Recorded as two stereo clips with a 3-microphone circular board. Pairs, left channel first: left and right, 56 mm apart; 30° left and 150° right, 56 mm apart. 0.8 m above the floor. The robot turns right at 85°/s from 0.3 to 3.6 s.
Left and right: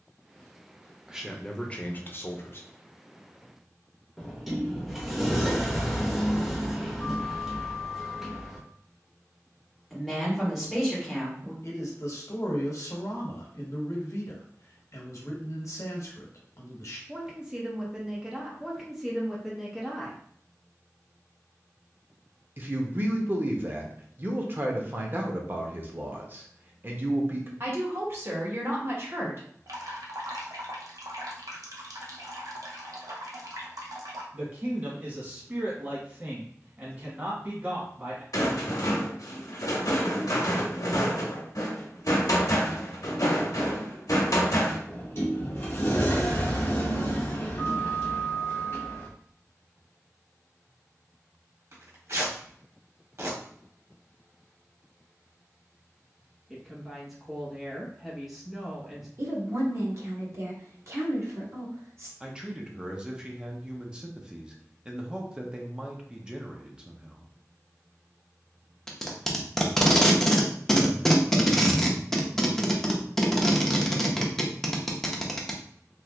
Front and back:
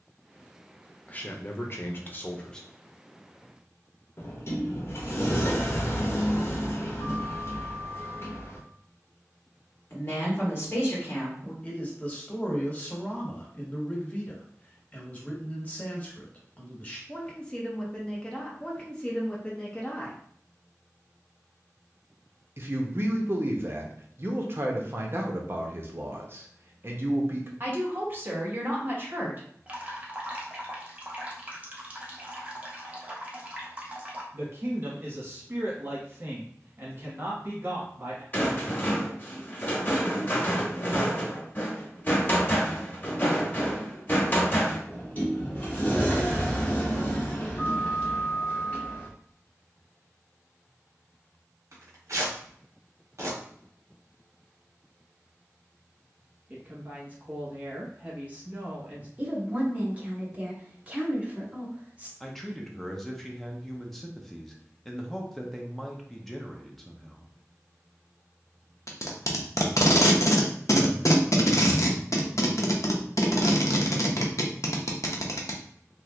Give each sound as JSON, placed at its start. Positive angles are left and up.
{"t": 1.1, "sound": "a man speaking", "azimuth_deg": -25, "distance_m": 0.5}
{"t": 4.2, "sound": "a sliding door", "azimuth_deg": -5, "distance_m": 0.7}
{"t": 9.9, "sound": "a woman speaking", "azimuth_deg": -10, "distance_m": 1.7}
{"t": 11.6, "sound": "a man speaking", "azimuth_deg": 90, "distance_m": 1.0}
{"t": 17.1, "sound": "a woman speaking", "azimuth_deg": -30, "distance_m": 0.7}
{"t": 18.6, "sound": "a woman speaking", "azimuth_deg": -20, "distance_m": 0.6}
{"t": 22.6, "sound": "a man speaking", "azimuth_deg": -130, "distance_m": 0.7}
{"t": 27.6, "sound": "a woman speaking", "azimuth_deg": -115, "distance_m": 0.9}
{"t": 29.7, "sound": "dripping", "azimuth_deg": -80, "distance_m": 0.7}
{"t": 34.3, "sound": "a man speaking", "azimuth_deg": -130, "distance_m": 1.3}
{"t": 38.3, "sound": "a rattle", "azimuth_deg": 85, "distance_m": 0.8}
{"t": 44.9, "sound": "a sliding door", "azimuth_deg": 80, "distance_m": 0.8}
{"t": 51.7, "sound": "tearing paper", "azimuth_deg": -120, "distance_m": 1.3}
{"t": 56.5, "sound": "a woman speaking", "azimuth_deg": -175, "distance_m": 1.1}
{"t": 59.2, "sound": "a woman speaking", "azimuth_deg": -95, "distance_m": 1.0}
{"t": 62.2, "sound": "a man speaking", "azimuth_deg": -55, "distance_m": 0.5}
{"t": 68.9, "sound": "tape being pulled", "azimuth_deg": 5, "distance_m": 0.6}